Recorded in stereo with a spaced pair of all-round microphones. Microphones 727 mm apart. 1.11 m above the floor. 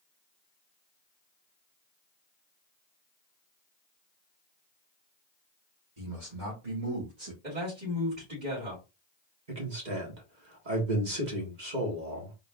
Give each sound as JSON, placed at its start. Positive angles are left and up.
{"t": 6.0, "sound": "a man speaking", "side_deg": -55, "distance_m": 2.5}
{"t": 7.4, "sound": "a man speaking", "side_deg": -85, "distance_m": 2.5}
{"t": 9.5, "sound": "a man speaking", "side_deg": -75, "distance_m": 1.7}